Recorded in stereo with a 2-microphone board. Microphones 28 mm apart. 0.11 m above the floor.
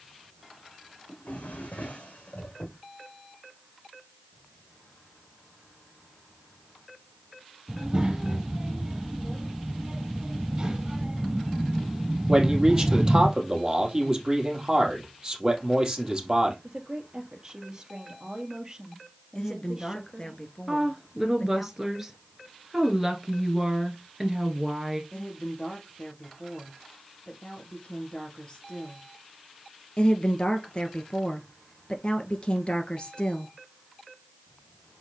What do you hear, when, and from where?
1.1 s a drawer: 80° left, 2 m
7.7 s a child speaking: 30° right (ahead or behind), 2 m
12.3 s a man speaking: 25° right (ahead or behind), 3.5 m
16.6 s a woman speaking: 25° right (ahead or behind), 3 m
19.4 s a woman speaking: 30° left (ahead or behind), 1.4 m
20.7 s a woman speaking: 10° right (ahead or behind), 1.7 m
25.1 s a woman speaking: 30° left (ahead or behind), 3 m
30.0 s a woman speaking: 40° left (ahead or behind), 1.9 m